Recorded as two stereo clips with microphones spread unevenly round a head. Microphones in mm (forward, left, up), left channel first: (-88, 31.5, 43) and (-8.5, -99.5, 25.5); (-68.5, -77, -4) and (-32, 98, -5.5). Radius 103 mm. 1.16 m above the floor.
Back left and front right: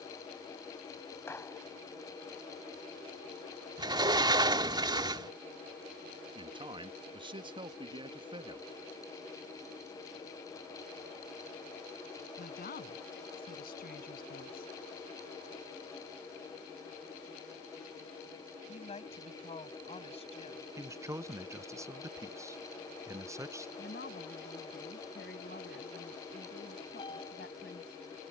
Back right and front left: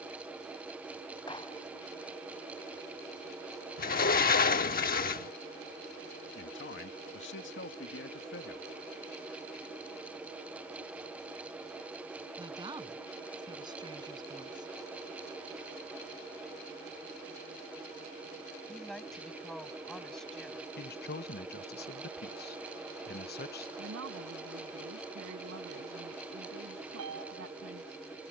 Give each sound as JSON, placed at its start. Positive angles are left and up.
{"t": 1.3, "sound": "a gunshot", "azimuth_deg": -165}
{"t": 3.8, "sound": "a sliding door", "azimuth_deg": -120}
{"t": 6.3, "sound": "a man speaking", "azimuth_deg": -115}
{"t": 12.4, "sound": "a woman speaking", "azimuth_deg": 145}
{"t": 18.7, "sound": "a woman speaking", "azimuth_deg": 170}
{"t": 20.8, "sound": "a man speaking", "azimuth_deg": -125}
{"t": 23.8, "sound": "a woman speaking", "azimuth_deg": 75}
{"t": 27.0, "sound": "a piano", "azimuth_deg": 55}